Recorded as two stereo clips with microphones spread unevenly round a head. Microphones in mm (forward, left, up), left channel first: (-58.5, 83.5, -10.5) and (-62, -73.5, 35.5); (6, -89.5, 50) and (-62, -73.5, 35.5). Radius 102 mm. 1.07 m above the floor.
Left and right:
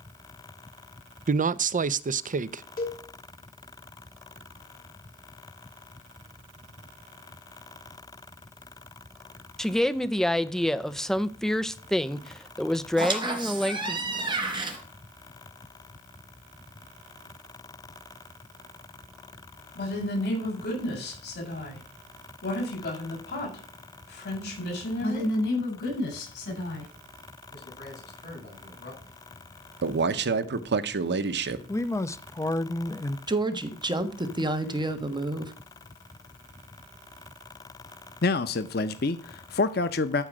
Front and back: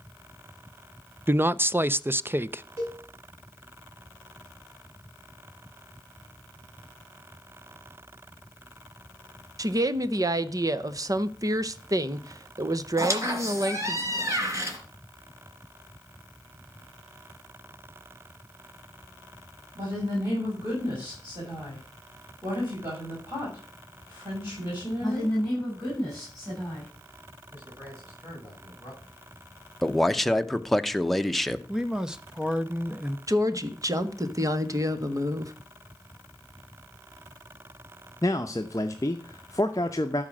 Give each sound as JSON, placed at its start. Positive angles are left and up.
{"t": 1.3, "sound": "a man speaking", "azimuth_deg": -135, "distance_m": 0.6}
{"t": 2.8, "sound": "a cowbell", "azimuth_deg": 110, "distance_m": 3.0}
{"t": 9.6, "sound": "a woman speaking", "azimuth_deg": 165, "distance_m": 0.8}
{"t": 13.0, "sound": "a squeak", "azimuth_deg": -145, "distance_m": 3.0}
{"t": 19.8, "sound": "a woman speaking", "azimuth_deg": 95, "distance_m": 6.5}
{"t": 25.0, "sound": "a woman speaking", "azimuth_deg": 75, "distance_m": 7.0}
{"t": 27.5, "sound": "a man speaking", "azimuth_deg": 100, "distance_m": 8.5}
{"t": 29.8, "sound": "a man speaking", "azimuth_deg": -105, "distance_m": 1.0}
{"t": 31.7, "sound": "a man speaking", "azimuth_deg": 110, "distance_m": 0.7}
{"t": 33.3, "sound": "a woman speaking", "azimuth_deg": -155, "distance_m": 1.6}
{"t": 38.2, "sound": "a man speaking", "azimuth_deg": 50, "distance_m": 0.6}